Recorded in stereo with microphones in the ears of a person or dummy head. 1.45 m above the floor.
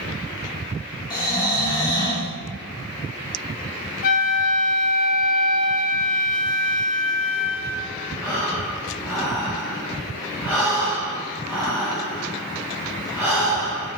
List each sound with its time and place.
1.1 s snoring: 20° left (ahead or behind), 1.6 m
4.0 s a flute: 50° left (ahead or behind), 1.0 m
8.2 s breathing: 15° right (ahead or behind), 3 m